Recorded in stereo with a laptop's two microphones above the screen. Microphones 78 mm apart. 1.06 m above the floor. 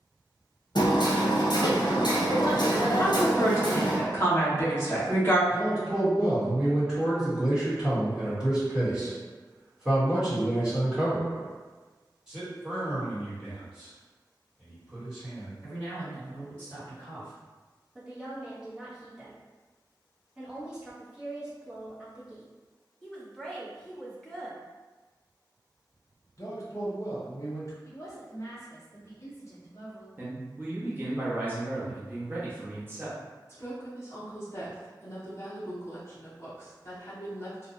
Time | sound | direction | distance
0.8 | hammering | 65° left (ahead or behind) | 0.5 m
3.0 | a woman speaking | 30° left (ahead or behind) | 0.8 m
5.5 | a man speaking | 10° right (ahead or behind) | 1.1 m
12.3 | a man speaking | 5° right (ahead or behind) | 1.2 m
15.6 | a man speaking | 20° left (ahead or behind) | 1.6 m
17.9 | a woman speaking | 10° right (ahead or behind) | 0.7 m
23.0 | a woman speaking | 5° left (ahead or behind) | 0.5 m
26.4 | a man speaking | 40° left (ahead or behind) | 0.9 m
27.9 | a woman speaking | 35° left (ahead or behind) | 0.5 m
30.2 | a man speaking | 25° right (ahead or behind) | 0.8 m
33.5 | a woman speaking | 30° left (ahead or behind) | 0.8 m